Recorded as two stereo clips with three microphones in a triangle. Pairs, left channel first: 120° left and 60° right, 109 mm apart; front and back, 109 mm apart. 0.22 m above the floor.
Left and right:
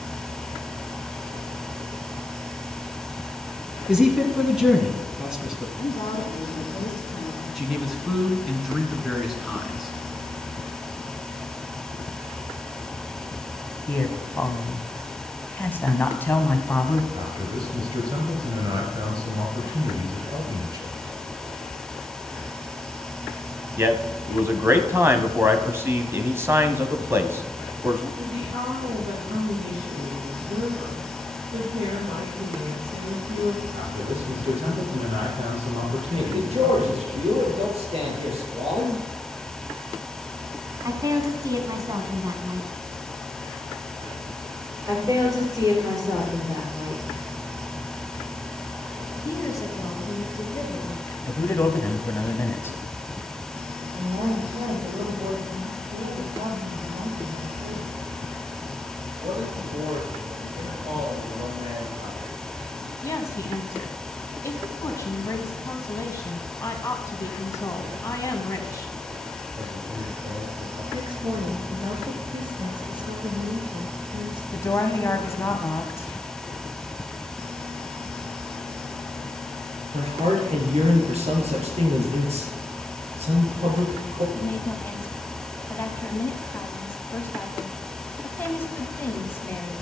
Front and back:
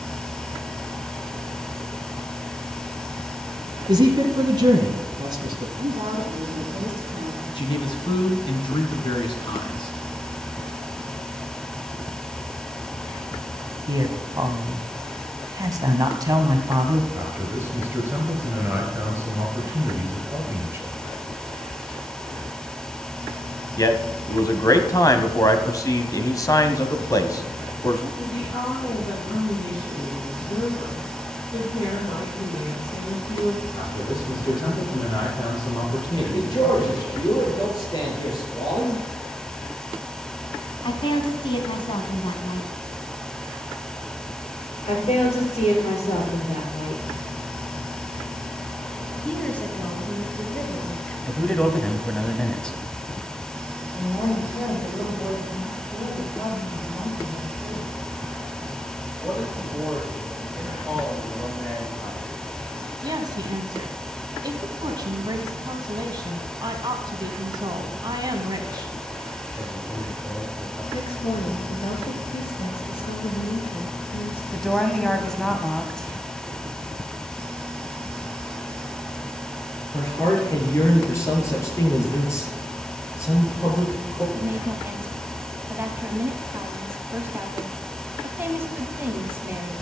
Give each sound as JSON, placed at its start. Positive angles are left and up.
{"t": 3.9, "sound": "a man speaking", "azimuth_deg": -140, "distance_m": 1.7}
{"t": 5.8, "sound": "a woman speaking", "azimuth_deg": 155, "distance_m": 2.5}
{"t": 7.5, "sound": "a man speaking", "azimuth_deg": 30, "distance_m": 2.0}
{"t": 13.9, "sound": "a man speaking", "azimuth_deg": 180, "distance_m": 1.4}
{"t": 17.1, "sound": "a man speaking", "azimuth_deg": -110, "distance_m": 3.5}
{"t": 23.8, "sound": "a man speaking", "azimuth_deg": -15, "distance_m": 1.1}
{"t": 28.2, "sound": "a woman speaking", "azimuth_deg": -50, "distance_m": 6.5}
{"t": 33.7, "sound": "a man speaking", "azimuth_deg": -50, "distance_m": 6.5}
{"t": 36.1, "sound": "a man speaking", "azimuth_deg": -50, "distance_m": 5.0}
{"t": 40.8, "sound": "a woman speaking", "azimuth_deg": -15, "distance_m": 1.6}
{"t": 44.9, "sound": "a woman speaking", "azimuth_deg": -5, "distance_m": 4.0}
{"t": 49.2, "sound": "a woman speaking", "azimuth_deg": 75, "distance_m": 2.0}
{"t": 51.3, "sound": "a man speaking", "azimuth_deg": 75, "distance_m": 1.4}
{"t": 53.9, "sound": "a woman speaking", "azimuth_deg": -65, "distance_m": 8.5}
{"t": 59.2, "sound": "a man speaking", "azimuth_deg": -85, "distance_m": 8.0}
{"t": 63.0, "sound": "a woman speaking", "azimuth_deg": 170, "distance_m": 1.8}
{"t": 69.5, "sound": "a man speaking", "azimuth_deg": -100, "distance_m": 4.5}
{"t": 70.9, "sound": "a woman speaking", "azimuth_deg": -20, "distance_m": 3.0}
{"t": 74.5, "sound": "a woman speaking", "azimuth_deg": 80, "distance_m": 1.6}
{"t": 79.9, "sound": "a man speaking", "azimuth_deg": -60, "distance_m": 4.0}
{"t": 84.3, "sound": "a woman speaking", "azimuth_deg": 155, "distance_m": 1.5}